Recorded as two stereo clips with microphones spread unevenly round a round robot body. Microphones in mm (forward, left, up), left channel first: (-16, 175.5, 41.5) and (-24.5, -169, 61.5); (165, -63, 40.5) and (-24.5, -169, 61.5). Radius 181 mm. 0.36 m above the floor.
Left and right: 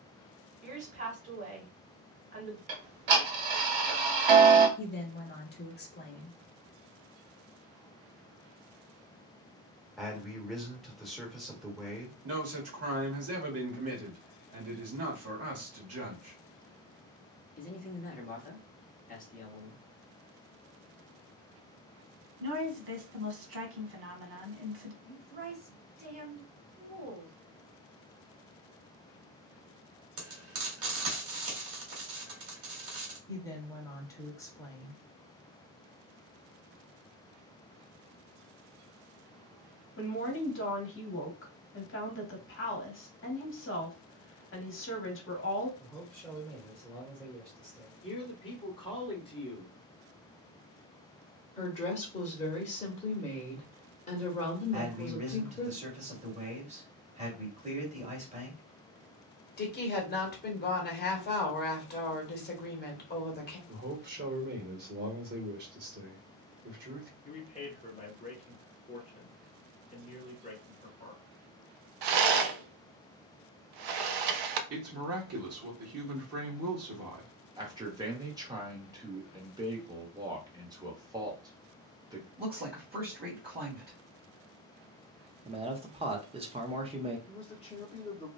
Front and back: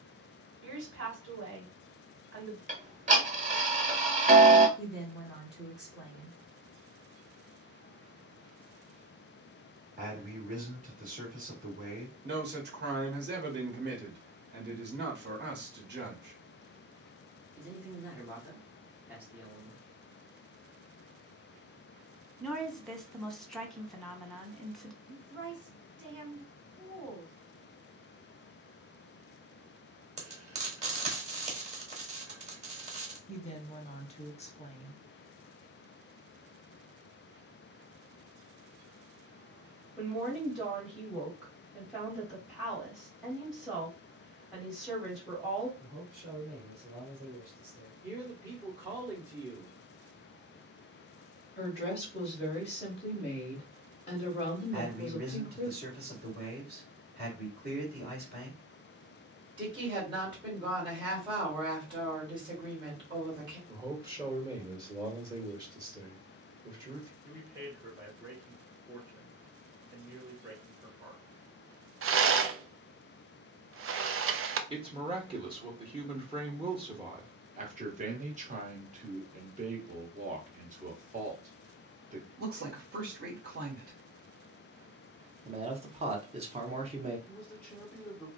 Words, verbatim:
Years passed away, and the... He then went on to explain. Had we risen to the surface of the wave? No such crime has ever been committed, and it is not for us to judge. Is anything the matter, Martha? Asked the young woman. Nor is this the most striking phenomenon in to... Rice damn fool. He then went on to explain. When morning dawned, he woke and found that the palace and himself and his servants were all... The hope shall remain as long as they wish to stay. Hear the people calling to you. Her dress was very simply made, and around the neck was a... Had we risen to the surface of the waves? Had we cleared the ice bank? Dicky had not been gone a half hour after our disagreement over the... The hope shall remain as long as they wish to stay. If truth... He repaid her by breaking her fortune and nearly breaking her heart. It's miraculous what the human frame will survive. After vainly trying to inveigle walk into a fault. The... Looks like a first-rate climate. The man of the pot is far more humane. He was the champion of the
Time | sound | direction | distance
0.6 | a woman speaking | 145° right | 1.9 m
2.7 | ticking | 90° right | 1.1 m
4.8 | a woman speaking | 115° left | 1.1 m
10.0 | a man speaking | 175° left | 1.3 m
12.2 | a man speaking | 125° right | 1.4 m
17.6 | a man speaking | 125° left | 1.1 m
22.4 | a woman speaking | 55° right | 1.1 m
25.0 | a woman speaking | 150° right | 1.9 m
30.2 | frying | 105° right | 1.7 m
33.3 | a woman speaking | 20° left | 0.9 m
40.0 | a woman speaking | 115° left | 1.4 m
45.8 | a man speaking | 170° left | 1.5 m
48.0 | a man speaking | 140° left | 1.3 m
51.6 | a woman speaking | 40° left | 1.0 m
54.7 | a man speaking | 155° right | 1.7 m
59.6 | a woman speaking | 140° left | 1.3 m
63.7 | a man speaking | 85° right | 1.1 m
67.2 | a man speaking | 130° left | 0.9 m
72.0 | a rattle | 120° right | 0.6 m
74.7 | a woman speaking | 90° right | 0.9 m
77.6 | a man speaking | 165° right | 1.0 m
82.4 | a woman speaking | 145° right | 1.1 m
85.5 | a man speaking | 145° right | 0.8 m
87.3 | a man speaking | 90° left | 0.9 m